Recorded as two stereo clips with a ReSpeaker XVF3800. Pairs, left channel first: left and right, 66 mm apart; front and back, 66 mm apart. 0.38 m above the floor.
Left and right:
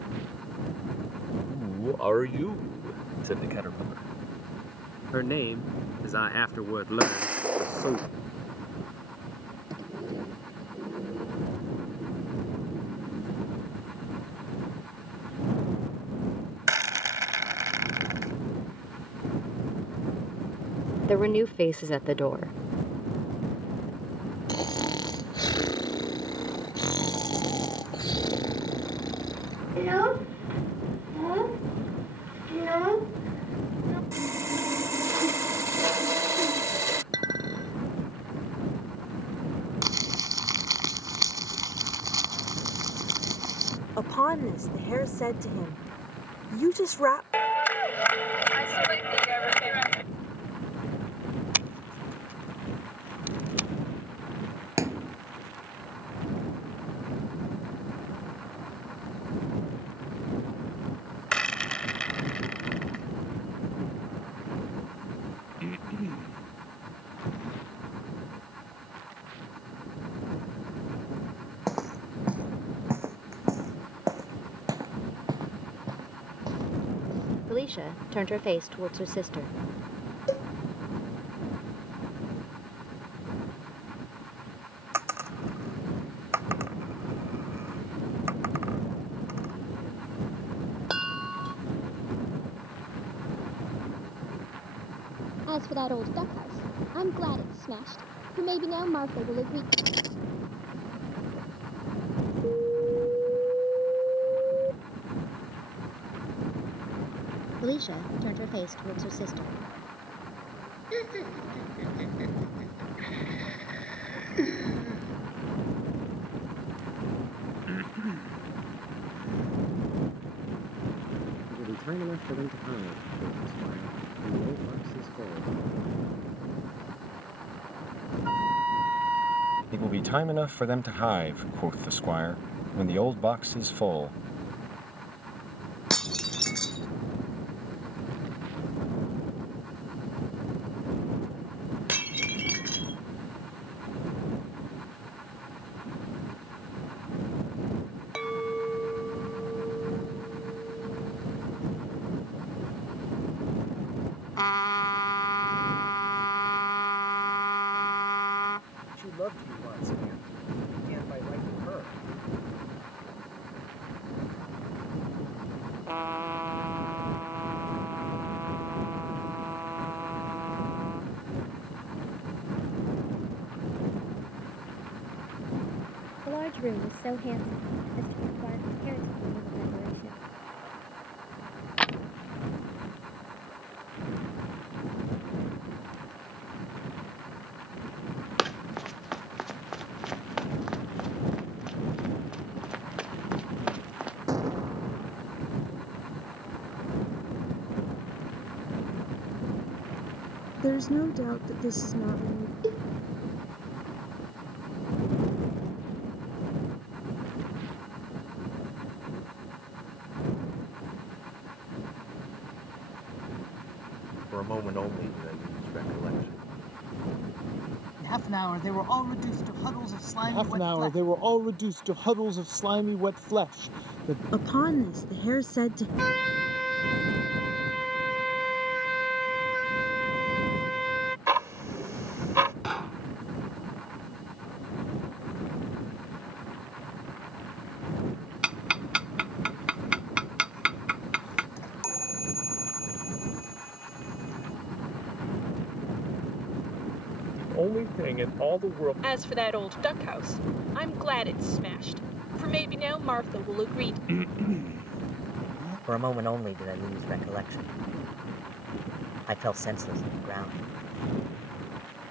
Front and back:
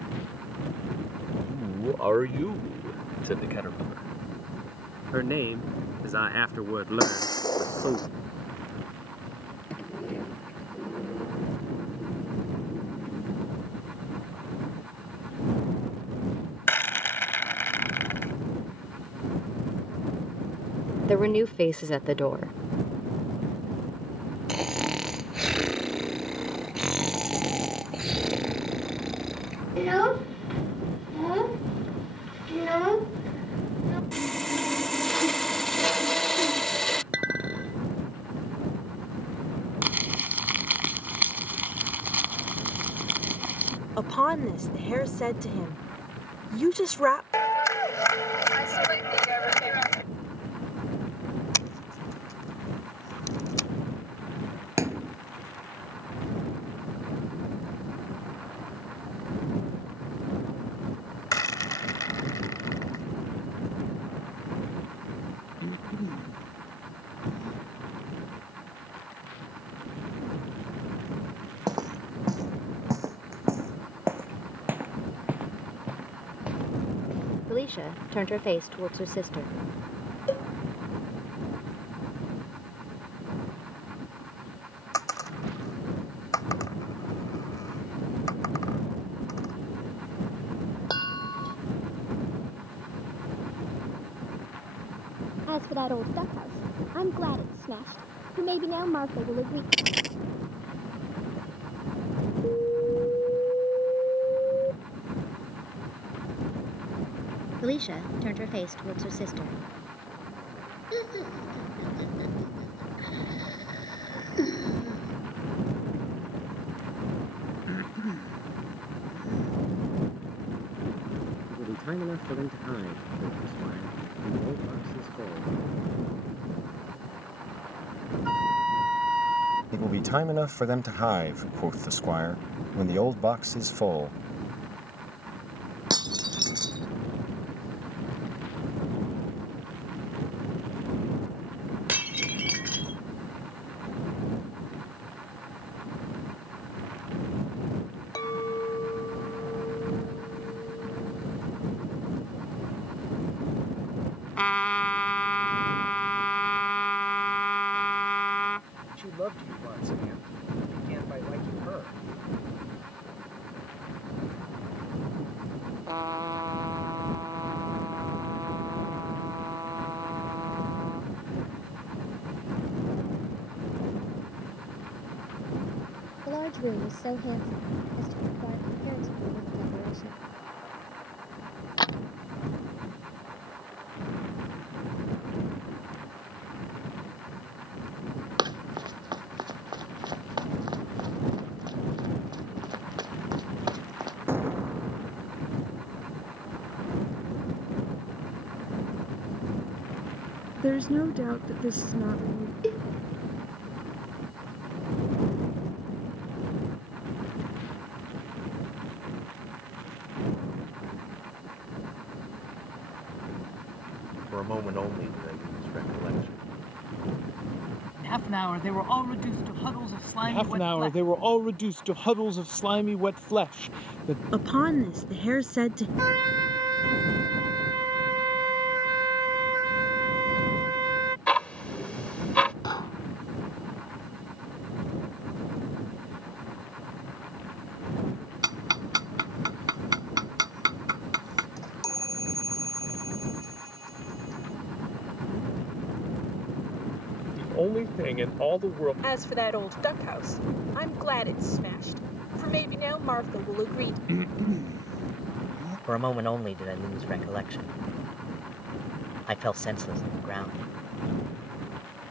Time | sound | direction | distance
1.5 | a man speaking | 150° left | ?
5.1 | a man speaking | 135° left | ?
7.0 | breaking glass | 20° right | ?
9.7 | a sliding door | 70° right | ?
16.7 | a rattle | 55° right | ?
21.1 | a woman speaking | 55° left | ?
24.5 | snoring | 95° left | ?
29.8 | a child speaking | 95° right | ?
34.1 | sawing | 80° right | ?
37.1 | a clink | 105° right | ?
39.8 | crumpling | 115° right | ?
44.0 | a woman speaking | 80° left | ?
47.3 | a clap | 30° left | ?
51.5 | scissors | 30° right | ?
54.8 | a thud | 130° right | ?
61.3 | a rattle | 15° left | ?
65.6 | breathing | 15° right | ?
71.7 | footsteps | straight behind | ?
77.5 | a woman speaking | 40° right | ?
80.3 | a cowbell | 55° left | ?
84.9 | a dropped coin | 35° right | ?
90.9 | a chime | 10° right | ?
95.5 | a woman speaking | 125° right | ?
99.7 | a dropped coin | 95° left | ?
102.4 | an alarm | 35° right | ?
107.6 | a woman speaking | 80° left | ?
110.9 | laughter | 15° left | ?
117.7 | breathing | 35° right | ?
121.5 | a man speaking | 100° right | ?
128.2 | a flute | 120° right | ?
129.7 | a man speaking | 145° right | ?
135.9 | dishes clattering | 170° left | ?
141.9 | dishes clattering | 130° right | ?
148.2 | a clink | 15° right | ?
154.4 | a trumpet | 75° left | ?
159.0 | a man speaking | 115° left | ?
165.9 | a trumpet | 145° right | ?
176.3 | a woman speaking | 30° left | ?
181.8 | a camera shutter | 15° left | ?
188.4 | running footsteps | straight behind | ?
194.3 | an explosion | 120° right | ?
200.6 | a woman speaking | 110° left | ?
202.6 | a cowbell | 85° right | ?
214.3 | a man speaking | 125° left | ?
218.0 | a man speaking | 70° left | ?
220.2 | a man speaking | 75° right | ?
224.3 | a woman speaking | 100° left | ?
226.0 | a trumpet | straight behind | ?
231.3 | ticking | 65° right | ?
232.6 | knocking | 5° right | ?
238.4 | ticking | 165° right | ?
241.6 | a chime | 35° left | ?
247.4 | a man speaking | 70° right | ?
249.0 | a woman speaking | 20° right | ?
254.1 | breathing | 145° right | ?
255.9 | a man speaking | 70° right | ?